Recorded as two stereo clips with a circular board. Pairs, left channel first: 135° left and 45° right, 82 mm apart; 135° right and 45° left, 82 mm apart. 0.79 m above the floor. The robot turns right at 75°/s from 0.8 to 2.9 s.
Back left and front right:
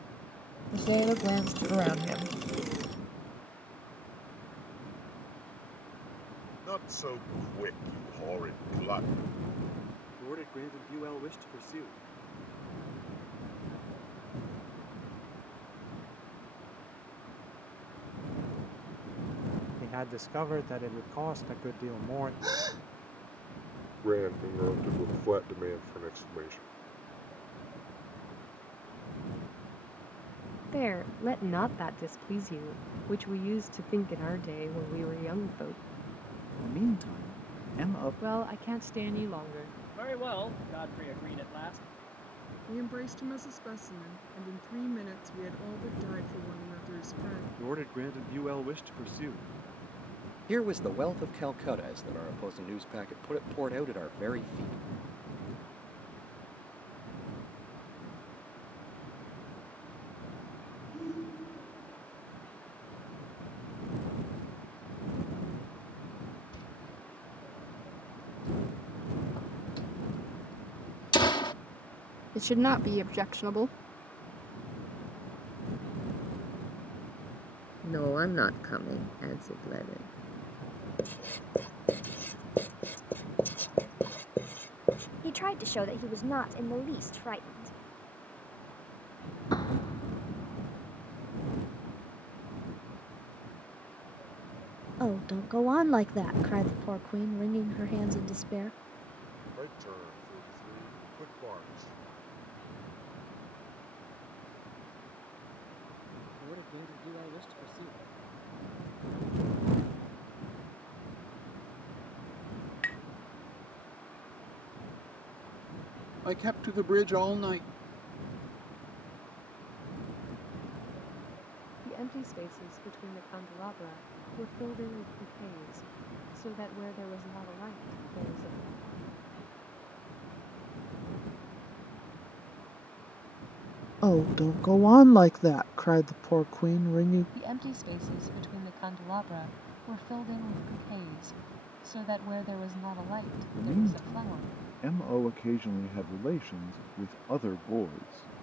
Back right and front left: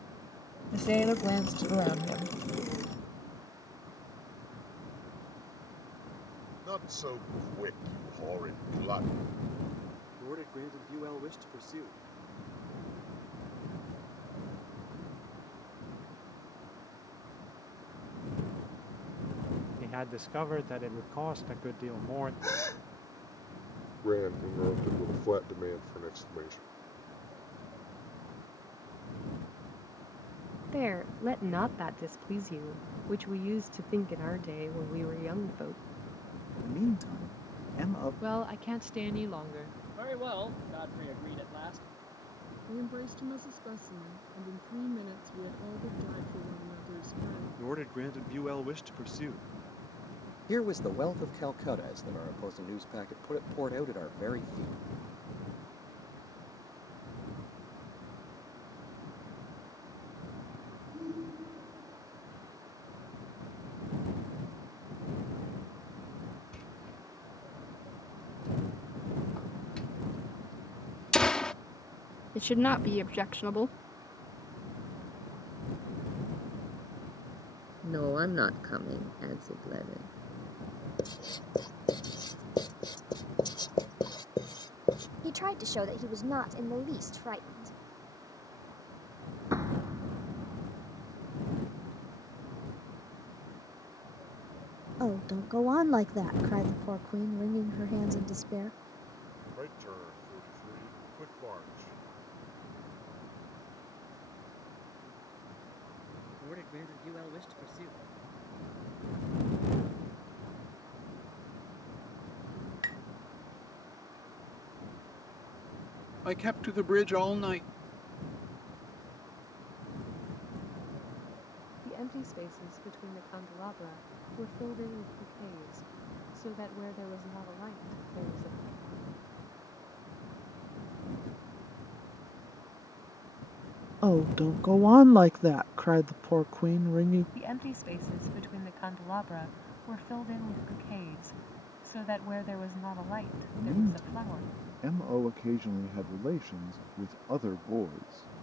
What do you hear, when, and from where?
0.7 s a woman speaking: 140° left; by 2.3 s 105° right
6.6 s a man speaking: 80° left
10.2 s a man speaking: 75° left
19.8 s a man speaking: 25° right
22.4 s a gasp: 80° right
24.0 s a man speaking: 105° right
30.7 s a woman speaking: 90° left
36.6 s a man speaking: 165° right
38.2 s a woman speaking: 20° right
40.0 s a man speaking: 70° left
42.7 s a woman speaking: 40° left
47.6 s a man speaking: 60° right
50.5 s a man speaking: 120° right
60.9 s a shout: 85° left
66.5 s a door slam: 145° left
72.3 s a woman speaking: 75° right
77.8 s a woman speaking: 80° left
81.0 s writing: 160° right
85.2 s a woman speaking: 75° left
89.5 s an explosion: 95° left
95.0 s a woman speaking: 25° left
99.6 s a man speaking: 10° right
106.4 s a man speaking: 40° right
112.8 s tapping: 65° left
116.2 s a man speaking: 40° right
121.8 s a woman speaking: 175° right
134.0 s a woman speaking: 95° left
137.3 s a woman speaking: 70° right
143.5 s a man speaking: 75° left